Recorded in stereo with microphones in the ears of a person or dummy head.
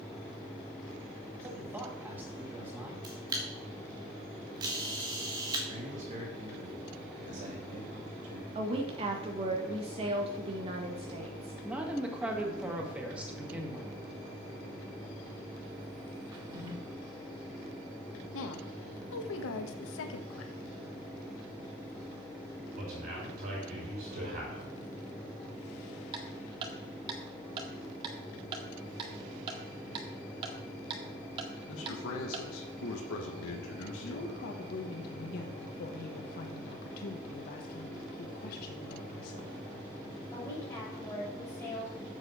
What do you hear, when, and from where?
1.4 s a man speaking: 10° right (ahead or behind), 2.5 m
3.0 s a camera shutter: 25° right (ahead or behind), 1.7 m
5.7 s a man speaking: 40° right (ahead or behind), 3 m
8.6 s a woman speaking: 30° right (ahead or behind), 1.6 m
11.6 s a woman speaking: 5° right (ahead or behind), 1.8 m
16.3 s a drawer: 25° right (ahead or behind), 3 m
18.3 s a woman speaking: 75° left (ahead or behind), 1.5 m
22.8 s a man speaking: 50° right (ahead or behind), 5.5 m
26.1 s ticking: 30° right (ahead or behind), 1.7 m
31.7 s a man speaking: 75° left (ahead or behind), 1.5 m
34.0 s a woman speaking: 55° left (ahead or behind), 1.1 m
40.3 s a woman speaking: 15° left (ahead or behind), 6 m